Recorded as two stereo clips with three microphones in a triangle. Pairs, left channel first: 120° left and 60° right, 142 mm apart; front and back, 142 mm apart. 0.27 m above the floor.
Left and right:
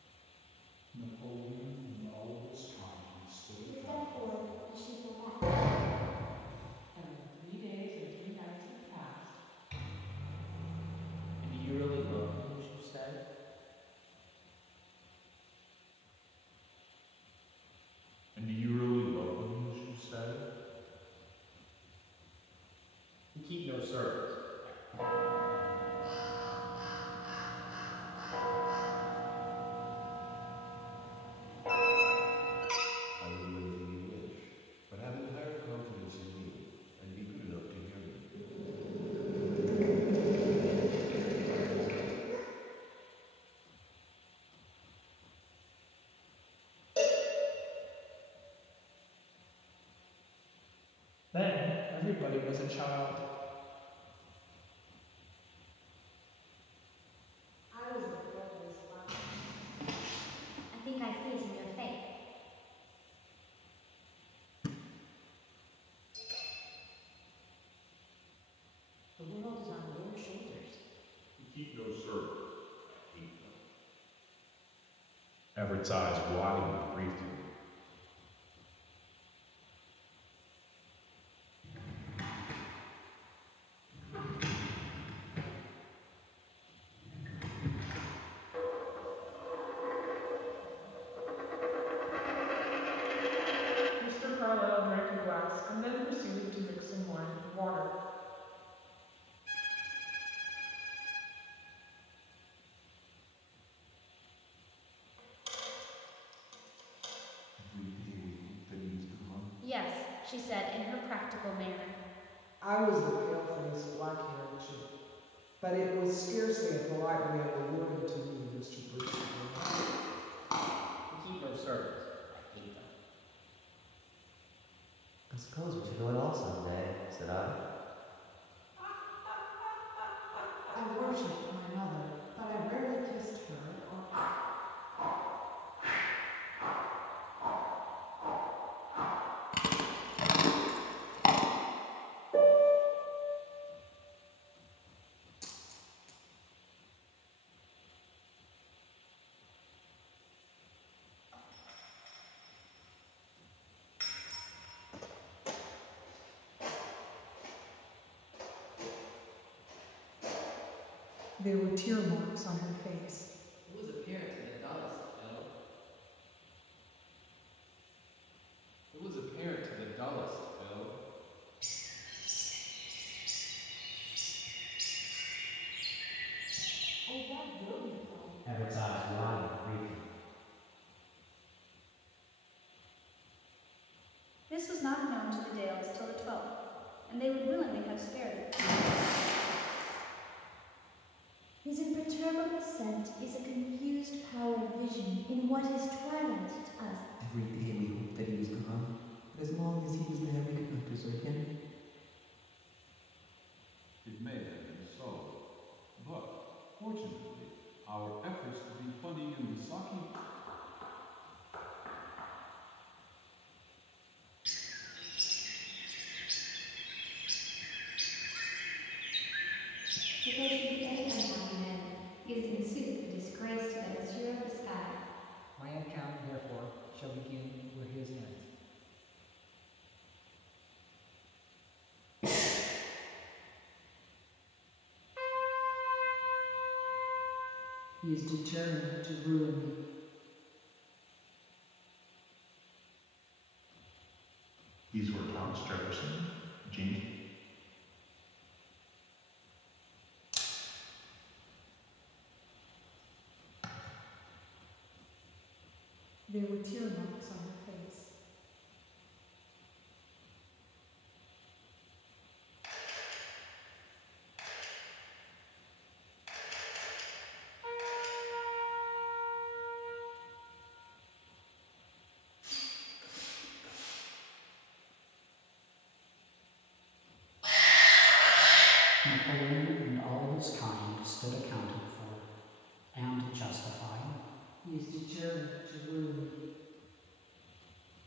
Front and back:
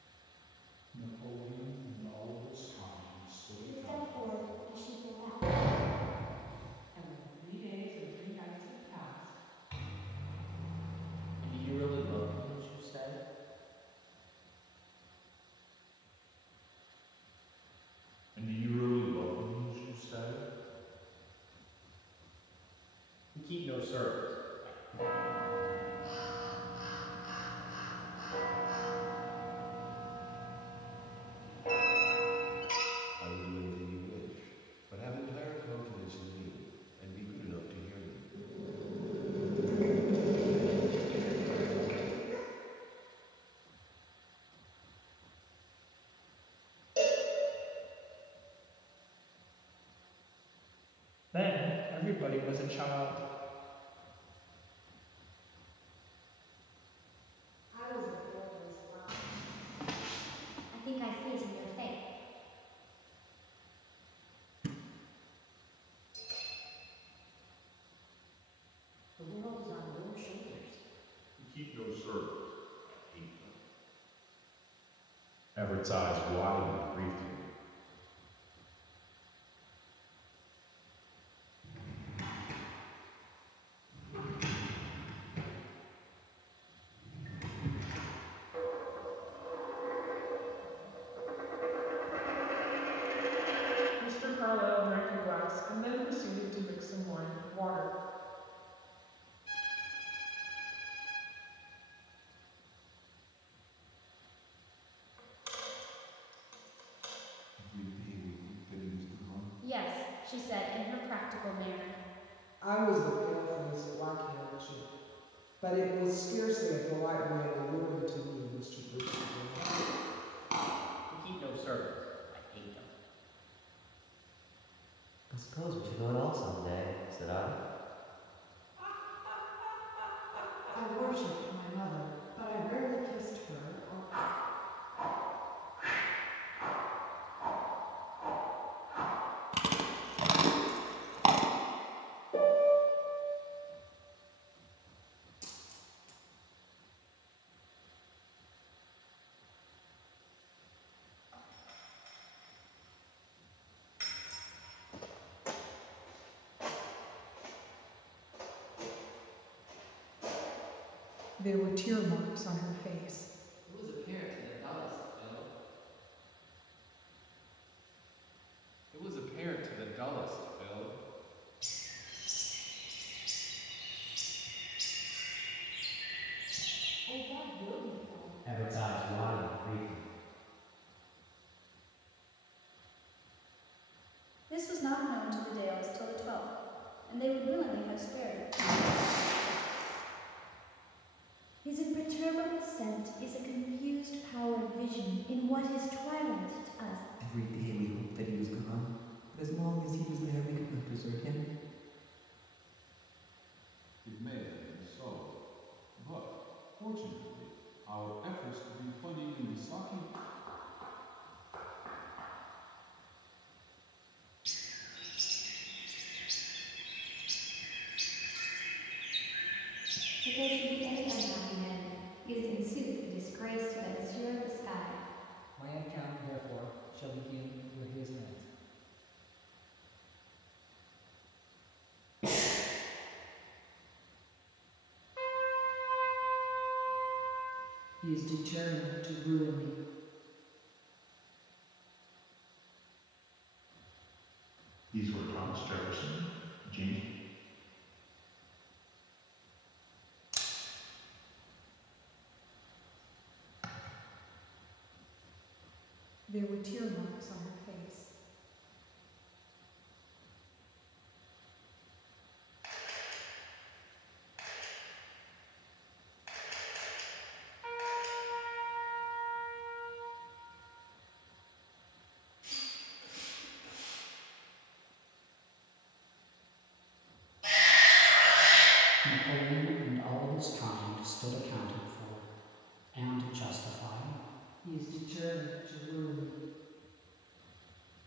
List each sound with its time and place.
0.9 s a man speaking: 175° right, 2.5 m; by 4.7 s 130° left, 5.5 m
3.6 s a woman speaking: 160° left, 2 m
5.4 s a sliding door: 125° right, 1.2 m
7.0 s a woman speaking: 110° right, 2 m
9.7 s a microwave: 70° right, 2 m
11.4 s a man speaking: 135° left, 1.3 m
18.4 s a man speaking: 135° right, 1.7 m
23.4 s a man speaking: 40° right, 1.2 m
24.9 s a bell: 25° left, 0.9 m
31.7 s a squeak: 25° left, 0.8 m
33.2 s a man speaking: 70° left, 1.2 m
38.3 s boiling: 130° left, 1.2 m
42.3 s a gasp: straight behind, 2.5 m
47.0 s a cowbell: 160° right, 2.5 m
51.3 s a woman speaking: 110° left, 1.1 m
57.7 s a woman speaking: 170° right, 2.5 m
59.1 s footsteps: 120° right, 1.3 m; by 60.6 s 85° right, 1.4 m
60.7 s a woman speaking: 175° right, 1.3 m
64.6 s a thud: straight behind, 0.6 m
66.1 s a bell: 65° left, 1.7 m
69.2 s a man speaking: 150° right, 1.4 m
71.4 s a man speaking: 90° left, 2.5 m
75.6 s a man speaking: 145° right, 1.2 m
81.6 s a drawer: 160° right, 1.4 m
88.5 s a dropped coin: 160° right, 0.5 m
94.0 s a woman speaking: 130° right, 1.3 m
99.5 s a violin: 45° right, 0.6 m
105.2 s a dropped coin: 110° right, 0.9 m
107.6 s a man speaking: 175° left, 1.3 m
109.6 s a woman speaking: 155° right, 1.1 m
112.6 s a woman speaking: 20° left, 1.2 m
119.0 s chewing: 175° right, 1.2 m
121.1 s a man speaking: 65° right, 1.0 m
125.3 s a man speaking: 15° right, 1.2 m
128.8 s laughter: 155° left, 1.6 m
130.8 s a woman speaking: 15° right, 1.5 m
134.1 s a whoosh: 90° right, 1.7 m
139.5 s chewing: 140° left, 0.5 m
142.3 s a piano: 50° left, 0.9 m
145.4 s a dropped coin: 150° right, 1.1 m
151.3 s a doorbell: 165° left, 1.5 m
154.9 s footsteps: 50° left, 0.7 m; by 161.3 s 110° left, 4.5 m
161.4 s a woman speaking: 75° left, 0.9 m
163.7 s a man speaking: 125° left, 2.5 m
168.9 s a man speaking: 95° left, 1.2 m
171.6 s a bird: 65° right, 1.8 m
177.1 s a woman speaking: 45° left, 1.7 m
178.4 s a man speaking: 70° left, 1.9 m
184.5 s a woman speaking: 45° left, 1.2 m
188.5 s a splash: 120° left, 0.9 m
191.7 s a woman speaking: 50° right, 0.9 m
197.2 s a man speaking: 145° left, 1.3 m
204.1 s a man speaking: 135° right, 1.4 m
210.1 s knocking: 130° left, 2 m
214.4 s a bird: 140° right, 0.7 m
220.2 s a woman speaking: 110° left, 2 m
225.6 s a man speaking: 45° left, 1.2 m
232.2 s breathing: 145° left, 2.5 m
235.2 s a trumpet: 5° left, 0.9 m
238.0 s a woman speaking: 170° right, 2 m
244.9 s a man speaking: 150° right, 1.9 m
250.3 s a camera shutter: 125° left, 0.8 m
256.3 s a woman speaking: 80° left, 0.9 m
262.6 s a camera shutter: 115° left, 1.7 m
267.6 s a trumpet: 100° right, 0.7 m
272.4 s a splash: 170° right, 2.5 m
277.4 s a shout: 175° left, 2.5 m
279.0 s a man speaking: 170° right, 1.6 m
284.6 s a woman speaking: 75° left, 2 m